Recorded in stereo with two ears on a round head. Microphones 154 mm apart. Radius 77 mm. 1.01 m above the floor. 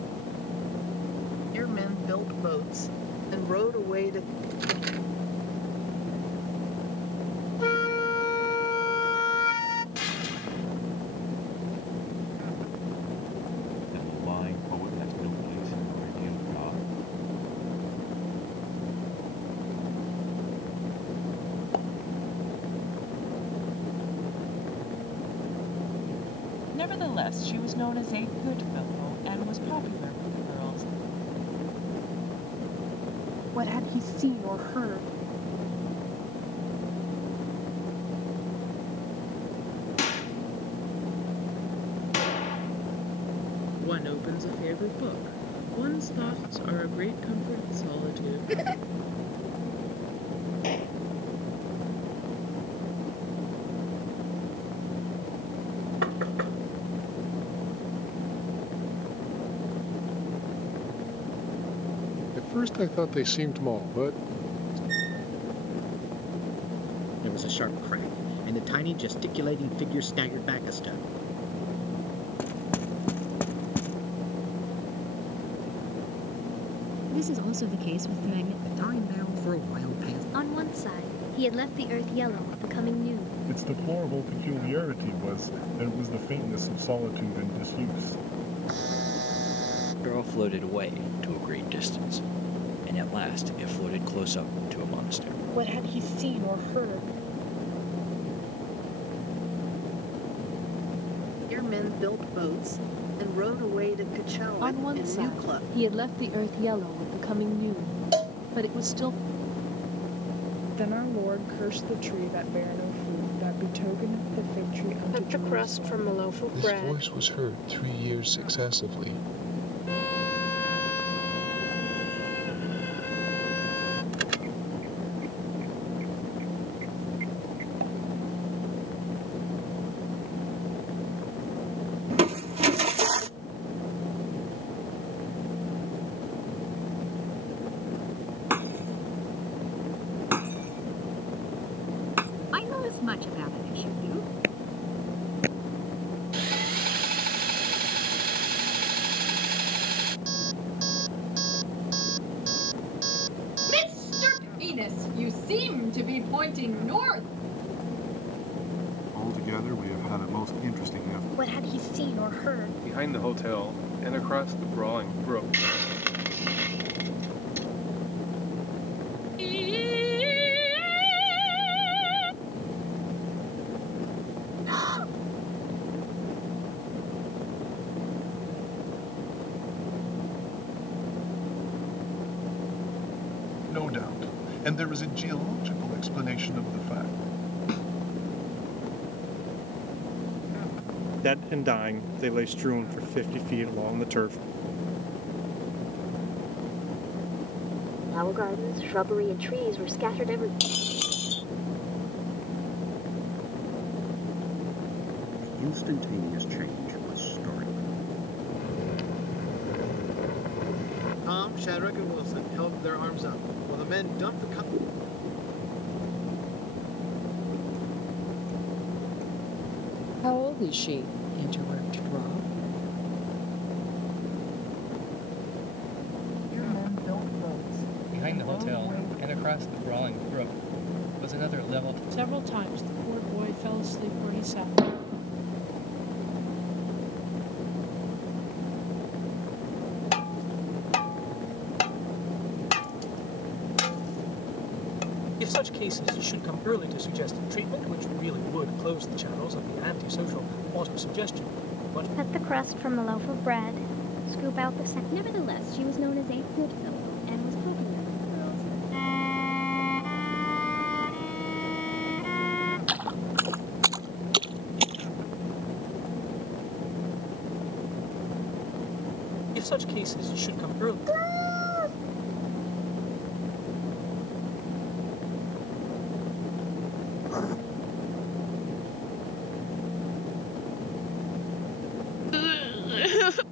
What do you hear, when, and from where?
1.5 s a woman speaking: 85° left; by 4.3 s 60° left (ahead or behind)
4.4 s a microwave: 60° right (ahead or behind)
7.6 s a flute: 25° left (ahead or behind)
9.9 s a gunshot: 80° left
13.9 s a man speaking: 45° left (ahead or behind)
21.7 s a pop: 85° left
26.7 s a woman speaking: 30° left (ahead or behind)
33.5 s a woman speaking: 20° right (ahead or behind)
40.0 s a gunshot: 40° left (ahead or behind)
43.8 s a woman speaking: 60° left (ahead or behind)
48.5 s a giggle: 5° right (ahead or behind)
50.6 s a pop: 50° left (ahead or behind)
56.0 s knocking: 80° right
62.4 s a man speaking: 5° left (ahead or behind)
64.9 s a squeak: 70° right (ahead or behind)
67.2 s a man speaking: 35° left (ahead or behind)
72.4 s knocking: 10° left (ahead or behind)
77.1 s a woman speaking: 40° right (ahead or behind)
78.7 s a man speaking: 60° left (ahead or behind)
80.3 s a woman speaking: 60° left (ahead or behind)
83.5 s a man speaking: 15° right (ahead or behind)
88.7 s a camera shutter: 70° right (ahead or behind)
90.0 s a man speaking: 45° left (ahead or behind)
95.5 s a woman speaking: 40° right (ahead or behind)
101.5 s a woman speaking: 65° right (ahead or behind)
104.6 s a woman speaking: 25° right (ahead or behind)
108.1 s a cowbell: 25° right (ahead or behind)
110.8 s a woman speaking: 50° right (ahead or behind)
115.1 s a woman speaking: 45° left (ahead or behind)
116.5 s a man speaking: 30° right (ahead or behind)
119.9 s a violin: 10° left (ahead or behind)
124.1 s an alarm: 80° right
127.8 s a pop: 80° right
132.1 s crushing: 35° right (ahead or behind)
138.5 s breaking glass: 15° right (ahead or behind)
142.5 s a woman speaking: 10° right (ahead or behind)
144.4 s a clap: 15° right (ahead or behind)
146.3 s sawing: 55° right (ahead or behind)
150.3 s an alarm clock: 85° right
153.7 s a shout: 35° right (ahead or behind)
159.2 s a man speaking: 20° left (ahead or behind)
161.4 s a woman speaking: 65° left (ahead or behind)
162.8 s a man speaking: 15° left (ahead or behind)
165.5 s a hiss: 15° right (ahead or behind)
169.4 s singing: 5° left (ahead or behind)
174.7 s a scream: 25° right (ahead or behind)
183.7 s a man speaking: 5° left (ahead or behind)
187.7 s a snare drum: 60° left (ahead or behind)
191.2 s a man speaking: 45° right (ahead or behind)
198.1 s a woman speaking: 5° right (ahead or behind)
200.6 s breaking glass: 40° left (ahead or behind)
205.4 s a man speaking: 15° right (ahead or behind)
208.4 s snoring: 60° left (ahead or behind)
211.2 s a man speaking: 85° left
214.7 s scissors: 75° right (ahead or behind)
220.2 s a woman speaking: 30° left (ahead or behind)
226.5 s a woman speaking: 30° left (ahead or behind)
228.1 s a man speaking: 45° right (ahead or behind)
232.1 s a woman speaking: 40° right (ahead or behind)
234.8 s hammering: 25° right (ahead or behind)
240.1 s tapping: 40° left (ahead or behind)
245.4 s a man speaking: 25° left (ahead or behind)
252.2 s a woman speaking: 10° right (ahead or behind)
255.1 s a woman speaking: 55° left (ahead or behind)
258.9 s a violin: 5° left (ahead or behind)
262.9 s footsteps: 10° right (ahead or behind); by 265.1 s 40° right (ahead or behind)
269.6 s a man speaking: 25° left (ahead or behind)
271.1 s a cat meowing: 20° right (ahead or behind)
277.2 s writing: 15° left (ahead or behind)
282.3 s crying: 45° left (ahead or behind)